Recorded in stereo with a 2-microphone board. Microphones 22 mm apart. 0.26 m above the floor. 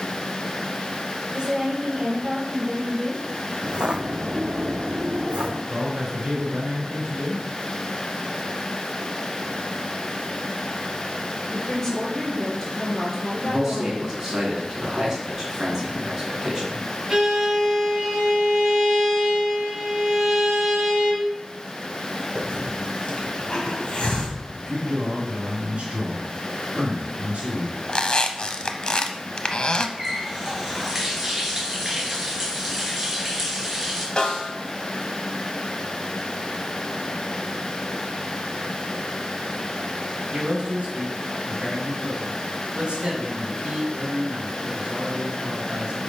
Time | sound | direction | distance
1.3 | a woman speaking | 30° right (ahead or behind) | 1.3 m
3.6 | footsteps | 35° right (ahead or behind) | 1.0 m
5.7 | a man speaking | 45° right (ahead or behind) | 3 m
11.5 | a woman speaking | 25° left (ahead or behind) | 4 m
13.4 | a man speaking | 15° right (ahead or behind) | 3 m
17.1 | a violin | 20° right (ahead or behind) | 1.5 m
22.4 | a hiss | 45° left (ahead or behind) | 1.7 m
24.6 | a man speaking | 45° right (ahead or behind) | 2 m
27.9 | a squeak | 40° left (ahead or behind) | 0.6 m
30.0 | a running tap | 5° right (ahead or behind) | 2.5 m
34.2 | a snare drum | 40° left (ahead or behind) | 1.8 m
40.3 | a man speaking | 45° right (ahead or behind) | 2.5 m